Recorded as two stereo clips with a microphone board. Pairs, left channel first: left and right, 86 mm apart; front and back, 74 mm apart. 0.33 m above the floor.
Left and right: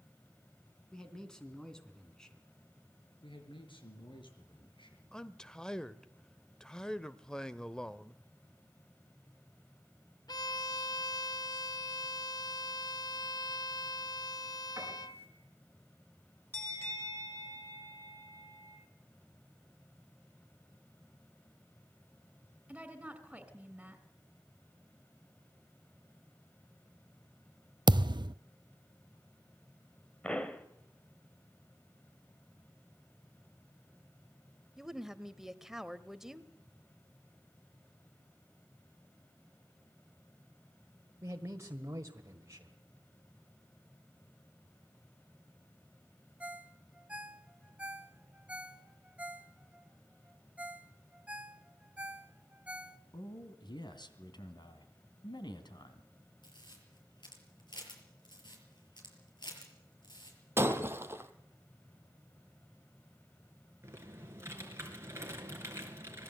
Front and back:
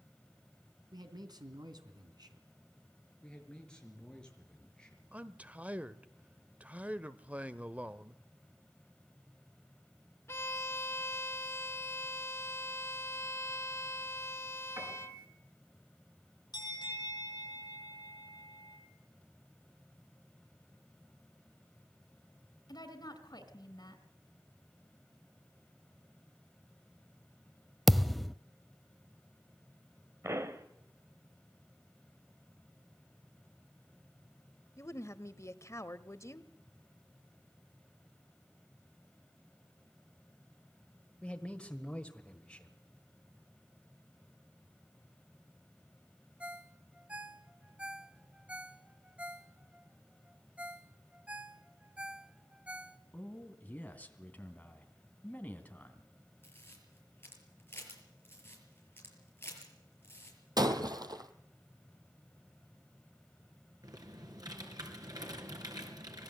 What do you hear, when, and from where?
0.9 s a man speaking: 170° left, 3 m
3.2 s a man speaking: 80° left, 5 m
5.1 s a man speaking: 160° left, 0.9 m
10.3 s a violin: 55° left, 0.7 m
14.8 s a piano: 150° right, 5.5 m
16.5 s a bell: 25° left, 9.5 m
22.7 s a woman speaking: 15° right, 3 m
27.9 s a thud: 90° right, 0.5 m
30.2 s a pop: 160° left, 1.5 m
34.8 s a woman speaking: 10° right, 1.1 m
41.2 s a man speaking: 70° right, 1.6 m
46.4 s a ringtone: 140° right, 0.9 m
53.1 s a man speaking: 70° left, 2.5 m
56.4 s a camera shutter: 60° left, 6 m
60.6 s breaking glass: 150° right, 1.5 m
63.8 s typing on a keyboard: 150° right, 3.5 m